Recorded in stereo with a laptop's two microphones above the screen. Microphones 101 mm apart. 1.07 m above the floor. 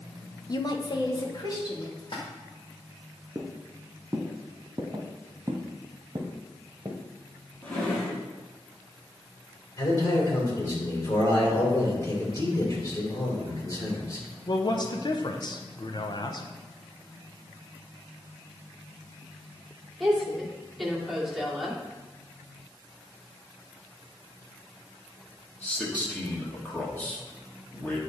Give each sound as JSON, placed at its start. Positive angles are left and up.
{"t": 0.5, "sound": "a woman speaking", "side_deg": 40, "distance_m": 0.6}
{"t": 2.0, "sound": "a splash", "side_deg": 55, "distance_m": 2.0}
{"t": 3.4, "sound": "footsteps", "side_deg": -25, "distance_m": 2.0}
{"t": 7.6, "sound": "a drawer", "side_deg": 15, "distance_m": 2.5}
{"t": 9.8, "sound": "a man speaking", "side_deg": 30, "distance_m": 3.0}
{"t": 14.5, "sound": "a man speaking", "side_deg": 45, "distance_m": 0.7}
{"t": 20.0, "sound": "a woman speaking", "side_deg": -5, "distance_m": 2.0}
{"t": 25.6, "sound": "a man speaking", "side_deg": 15, "distance_m": 1.8}